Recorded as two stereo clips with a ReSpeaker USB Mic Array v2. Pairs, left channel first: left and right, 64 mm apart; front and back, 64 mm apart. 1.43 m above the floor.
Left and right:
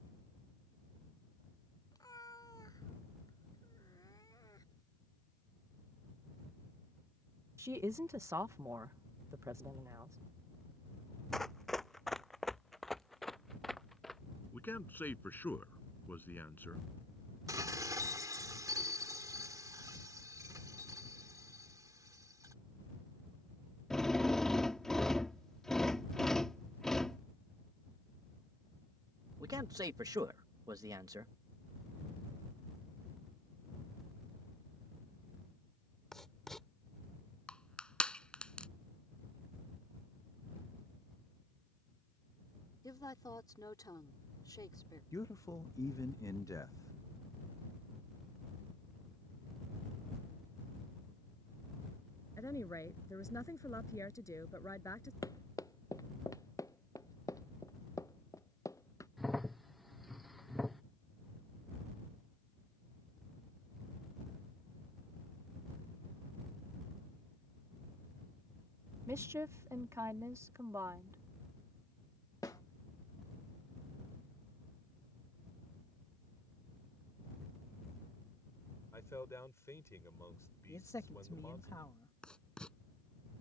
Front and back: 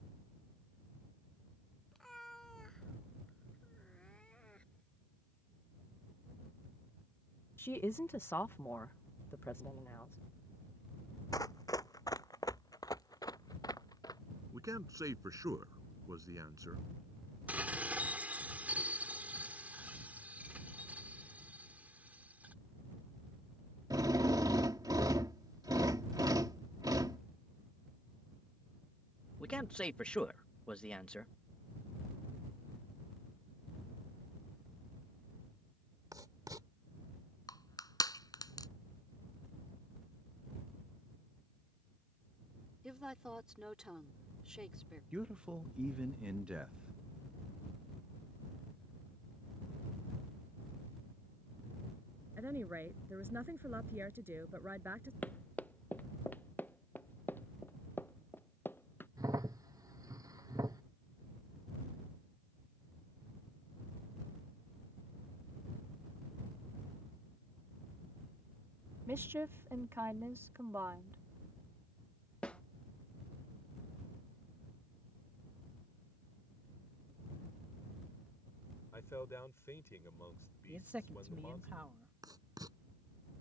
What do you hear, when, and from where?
1.9 s a cat meowing: 85° left; by 4.9 s 75° left
7.6 s a woman speaking: 50° right
11.3 s running footsteps: 5° left
14.5 s a man speaking: 150° left
17.5 s dishes clattering: 115° right
23.9 s a drill: 175° left
29.4 s a man speaking: 75° right
36.1 s writing: 175° left
37.5 s crushing: 15° left
42.8 s a woman speaking: 100° left
45.1 s a man speaking: 110° left
52.4 s a woman speaking: 125° left
55.2 s running footsteps: 65° left; by 59.1 s 55° left
59.2 s a crack: straight behind
69.1 s a woman speaking: 130° right
72.4 s a snare drum: 70° left
78.9 s a man speaking: 50° left
80.7 s a man speaking: 115° left
82.2 s writing: 165° left